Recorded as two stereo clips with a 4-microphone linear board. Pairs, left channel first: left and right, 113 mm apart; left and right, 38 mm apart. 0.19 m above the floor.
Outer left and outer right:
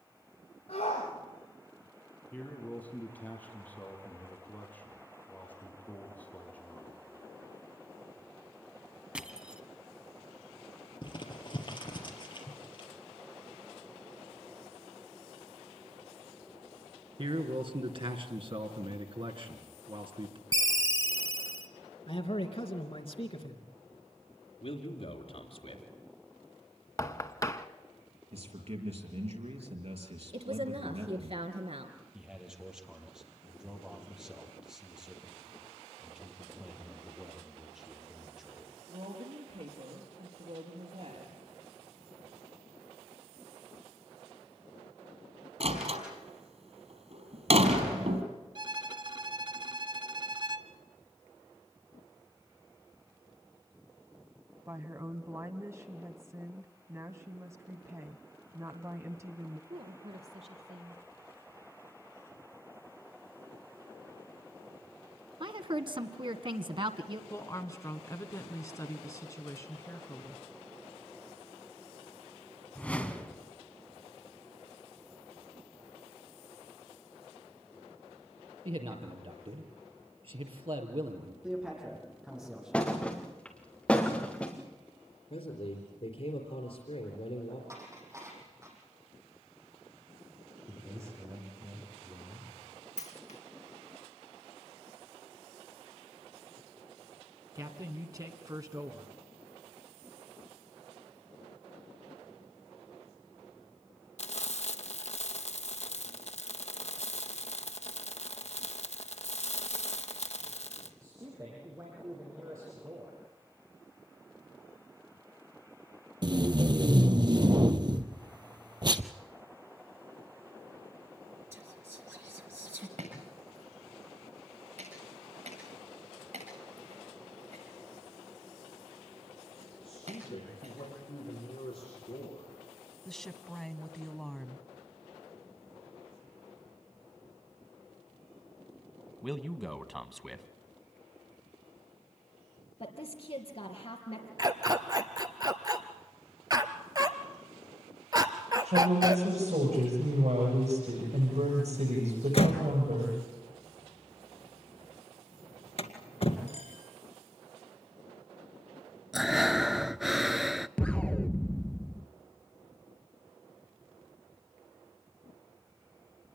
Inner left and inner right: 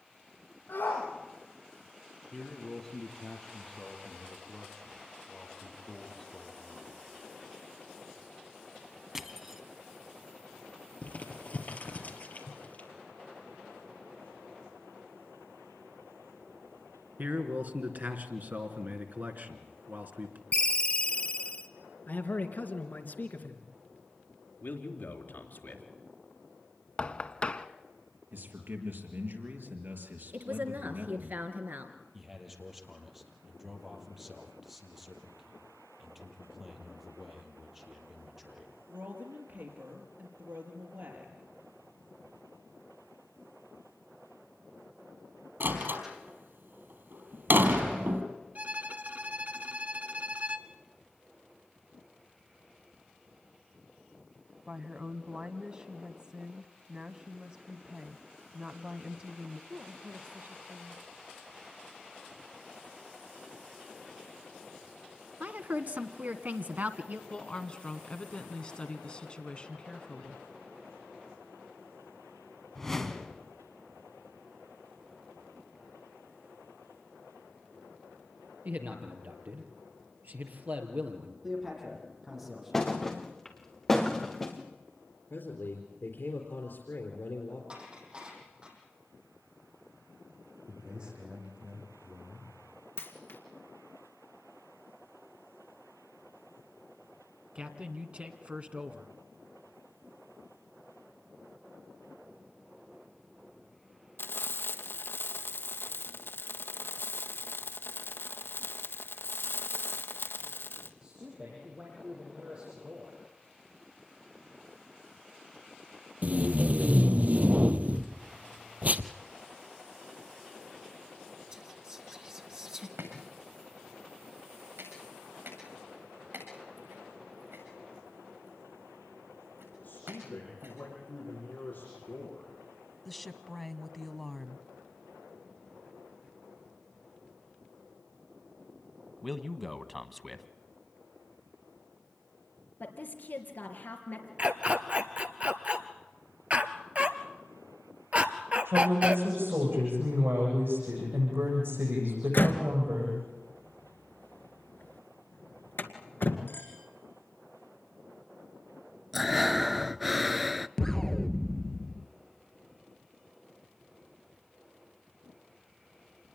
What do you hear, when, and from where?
0.7 s a shout: 65° left (ahead or behind), 6 m
2.3 s a man speaking: 15° left (ahead or behind), 4.5 m
9.2 s crushing: 10° right (ahead or behind), 1.4 m
11.0 s crumpling: 45° left (ahead or behind), 3.5 m
17.2 s a man speaking: 55° right (ahead or behind), 3 m
20.5 s a ringtone: 40° left (ahead or behind), 1.1 m
22.1 s a man speaking: 55° left (ahead or behind), 3 m
24.6 s a man speaking: 65° left (ahead or behind), 3.5 m
27.0 s knocking: 30° left (ahead or behind), 1.1 m
28.3 s a man speaking: 65° right (ahead or behind), 4.5 m
30.3 s a woman speaking: 65° right (ahead or behind), 3 m
32.1 s a man speaking: 5° right (ahead or behind), 5 m
38.9 s a woman speaking: 70° right (ahead or behind), 4.5 m
45.6 s a door slam: 70° right (ahead or behind), 4.5 m
48.5 s a violin: 45° right (ahead or behind), 1.0 m
54.6 s a woman speaking: 25° right (ahead or behind), 1.1 m
59.7 s a woman speaking: 65° right (ahead or behind), 4.5 m
65.4 s a woman speaking: 50° right (ahead or behind), 1.5 m
67.3 s a woman speaking: 30° left (ahead or behind), 2 m
72.8 s a whoosh: 10° left (ahead or behind), 2.0 m
78.7 s a man speaking: 55° right (ahead or behind), 4 m
81.4 s a man speaking: 5° right (ahead or behind), 7 m
82.7 s a thud: 10° left (ahead or behind), 4 m
85.3 s a man speaking: 70° left (ahead or behind), 3.5 m
87.7 s dishes clattering: 25° right (ahead or behind), 5.5 m
90.7 s a man speaking: 25° right (ahead or behind), 10 m
93.0 s a dropped coin: 80° left, 2 m
97.5 s a man speaking: 35° right (ahead or behind), 2 m
104.2 s frying: 80° left, 1.5 m
111.0 s a man speaking: 30° right (ahead or behind), 6 m
116.2 s tape being pulled: 45° right (ahead or behind), 0.8 m
121.5 s whispering: 25° right (ahead or behind), 1.4 m
123.0 s chopping: 85° right, 9 m
129.8 s a man speaking: 55° left (ahead or behind), 7 m
133.1 s a woman speaking: 5° left (ahead or behind), 1.3 m
139.2 s a man speaking: centre (ahead or behind), 1.1 m
142.8 s a woman speaking: 60° left (ahead or behind), 3.5 m
144.4 s a dog barking: 35° right (ahead or behind), 1.3 m
148.7 s a woman speaking: 80° right, 8 m
152.3 s a door slam: 65° left (ahead or behind), 2.0 m
156.5 s a clink: 75° left (ahead or behind), 6 m
159.1 s breathing: 5° right (ahead or behind), 0.5 m
160.8 s an explosion: 10° left (ahead or behind), 0.6 m